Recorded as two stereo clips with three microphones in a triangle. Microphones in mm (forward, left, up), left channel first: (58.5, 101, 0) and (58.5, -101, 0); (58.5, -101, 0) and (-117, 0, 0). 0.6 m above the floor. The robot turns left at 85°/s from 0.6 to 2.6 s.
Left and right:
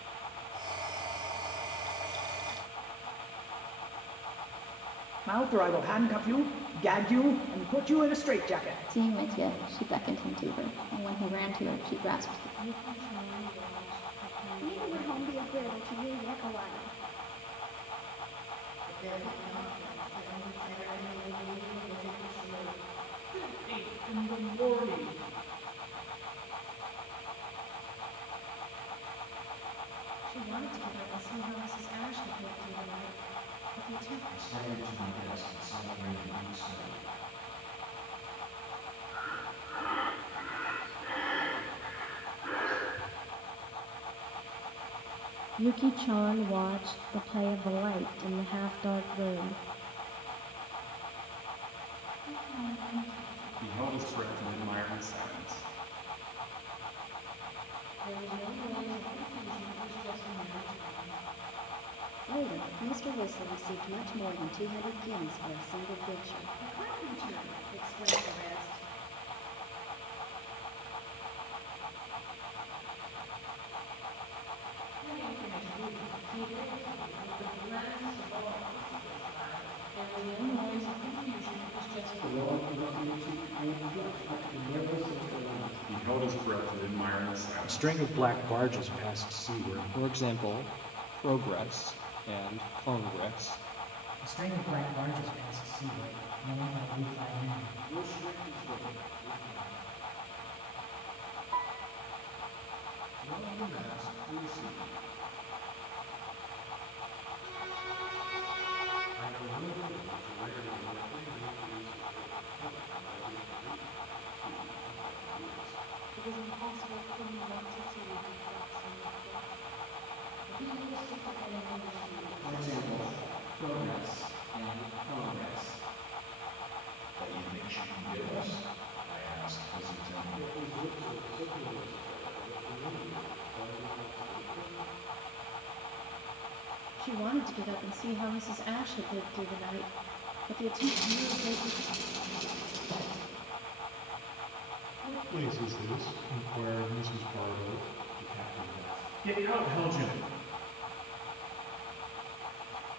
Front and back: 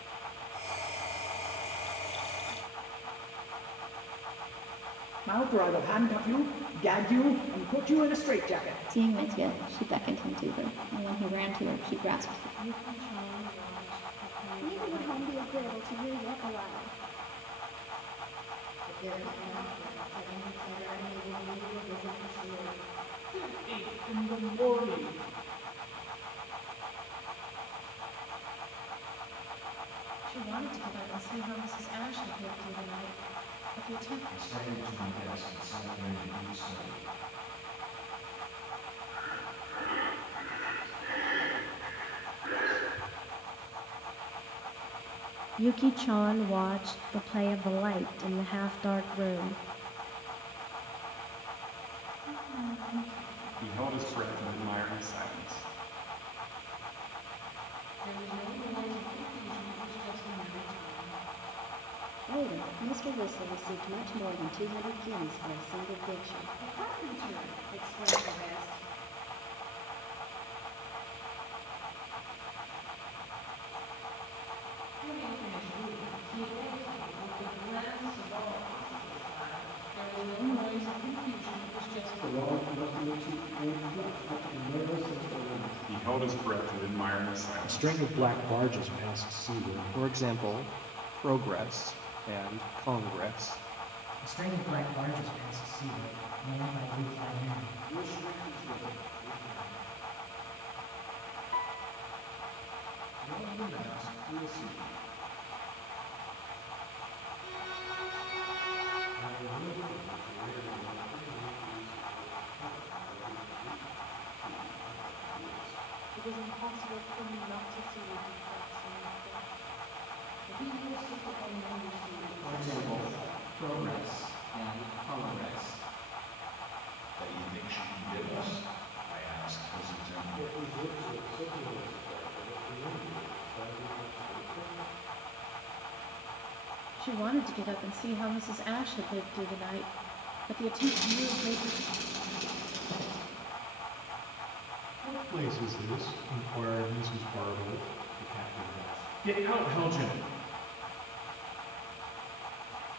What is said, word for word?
Mouth, or I will handcuff you, gag you, and put you in a straitjacket. Seeing Maithil, she beckoned him to her, and when he ran to her, she grasped her. You can tell me what. Neither would home be a bridle to you yet awhile. If there be conflict, then Serenity will give you a visit to Shuri. At eight in the morning. She wanted to get up and see how Missus Ashe had lived through the night, but the attempt... I stand to my desk and cipher in a deep study. Yuki-chan watched the play of the light in the half-dark room. He held his breath in admiring silence. There was no noise or confusion, it was just a matter of time. Later, Mister Whistler received much more than two hundred guineas for a single picture. A carpenter explains the rest. Having finished reading, he advanced to me with the grandest of all possible smiles. There was no noise or confusion, it was just... The law investigates who owns drugs. What in Maryland sense are laws? He held his breath in admiring silence. A string of black barges passed seaward. For example, Progress and Congress. A string of black barges passed seaward, manned by eighty-five men. Your script is ready. Drawing the maps for the sequel. I have a real privilege to regularly bring you these important intelligence I did not read for two unhappy years. It is impossible for me not to see you depressed and wistful. The people insist upon an understatement. For example, Progress and Congress. That you think she can give us? I asked, hesitant. If these works are simply an expression of community, why do you want to be different? She wanted to get up and see how Missus Ashe had lived through the night, but the attempt to move made her... What place is this? Inquired Missus Barlow. The captain asked. Get out, Helgen!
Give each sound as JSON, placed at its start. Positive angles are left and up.
{"t": 5.3, "sound": "a woman speaking", "azimuth_deg": -5, "distance_m": 1.0}
{"t": 8.9, "sound": "a woman speaking", "azimuth_deg": 140, "distance_m": 1.0}
{"t": 12.6, "sound": "a woman speaking", "azimuth_deg": -65, "distance_m": 4.0}
{"t": 14.6, "sound": "a woman speaking", "azimuth_deg": 20, "distance_m": 1.0}
{"t": 18.9, "sound": "a woman speaking", "azimuth_deg": -95, "distance_m": 6.0}
{"t": 23.3, "sound": "a woman speaking", "azimuth_deg": -80, "distance_m": 6.5}
{"t": 30.3, "sound": "a woman speaking", "azimuth_deg": -120, "distance_m": 4.0}
{"t": 34.3, "sound": "a man speaking", "azimuth_deg": -110, "distance_m": 9.5}
{"t": 39.1, "sound": "breathing", "azimuth_deg": 175, "distance_m": 1.3}
{"t": 45.6, "sound": "a woman speaking", "azimuth_deg": -115, "distance_m": 0.6}
{"t": 52.2, "sound": "a woman speaking", "azimuth_deg": 140, "distance_m": 3.0}
{"t": 53.6, "sound": "a man speaking", "azimuth_deg": -145, "distance_m": 3.0}
{"t": 58.0, "sound": "a woman speaking", "azimuth_deg": -30, "distance_m": 8.5}
{"t": 62.3, "sound": "a woman speaking", "azimuth_deg": 120, "distance_m": 1.2}
{"t": 66.6, "sound": "a woman speaking", "azimuth_deg": -105, "distance_m": 7.5}
{"t": 68.0, "sound": "a splash", "azimuth_deg": -100, "distance_m": 0.6}
{"t": 75.0, "sound": "a woman speaking", "azimuth_deg": -70, "distance_m": 8.0}
{"t": 79.9, "sound": "a woman speaking", "azimuth_deg": -35, "distance_m": 3.0}
{"t": 82.2, "sound": "a man speaking", "azimuth_deg": -95, "distance_m": 8.5}
{"t": 85.9, "sound": "a man speaking", "azimuth_deg": -120, "distance_m": 5.0}
{"t": 87.6, "sound": "a man speaking", "azimuth_deg": 180, "distance_m": 1.6}
{"t": 89.9, "sound": "a man speaking", "azimuth_deg": 90, "distance_m": 0.6}
{"t": 94.2, "sound": "a man speaking", "azimuth_deg": -55, "distance_m": 4.5}
{"t": 97.8, "sound": "a man speaking", "azimuth_deg": -15, "distance_m": 8.5}
{"t": 101.5, "sound": "a piano", "azimuth_deg": -30, "distance_m": 0.8}
{"t": 103.2, "sound": "a man speaking", "azimuth_deg": -55, "distance_m": 5.5}
{"t": 107.4, "sound": "a violin", "azimuth_deg": -30, "distance_m": 2.5}
{"t": 109.2, "sound": "a man speaking", "azimuth_deg": 0, "distance_m": 6.0}
{"t": 116.2, "sound": "a woman speaking", "azimuth_deg": -145, "distance_m": 2.0}
{"t": 120.5, "sound": "a woman speaking", "azimuth_deg": -110, "distance_m": 7.0}
{"t": 122.4, "sound": "a man speaking", "azimuth_deg": -110, "distance_m": 5.5}
{"t": 127.2, "sound": "a man speaking", "azimuth_deg": -45, "distance_m": 9.0}
{"t": 130.3, "sound": "a man speaking", "azimuth_deg": -65, "distance_m": 9.5}
{"t": 137.0, "sound": "a woman speaking", "azimuth_deg": -130, "distance_m": 1.0}
{"t": 140.8, "sound": "frying", "azimuth_deg": -25, "distance_m": 5.0}
{"t": 145.0, "sound": "a man speaking", "azimuth_deg": -135, "distance_m": 4.0}
{"t": 148.2, "sound": "a man speaking", "azimuth_deg": -55, "distance_m": 4.0}